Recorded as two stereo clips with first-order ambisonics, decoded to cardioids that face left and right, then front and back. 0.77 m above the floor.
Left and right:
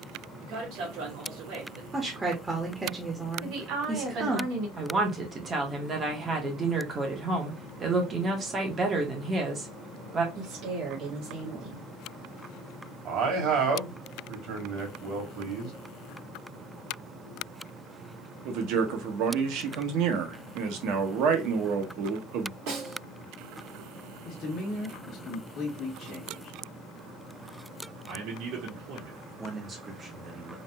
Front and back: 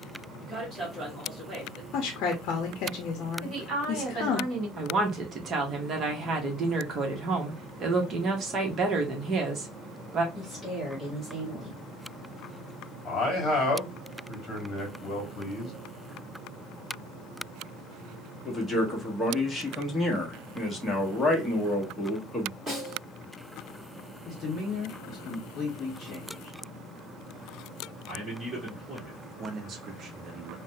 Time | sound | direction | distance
0.4 | a man speaking | 105° right | 2 m
1.9 | a woman speaking | 15° right | 0.7 m
3.4 | a woman speaking | 115° right | 1.7 m
4.8 | a woman speaking | 145° right | 0.9 m
10.3 | a woman speaking | 70° right | 1.6 m
13.1 | a man speaking | 65° right | 1.5 m
18.4 | a man speaking | 80° right | 0.9 m
22.7 | a snare drum | 105° right | 2.5 m
24.2 | a man speaking | 45° left | 1.1 m
28.1 | a man speaking | 105° right | 1.3 m
29.4 | a man speaking | 145° right | 0.6 m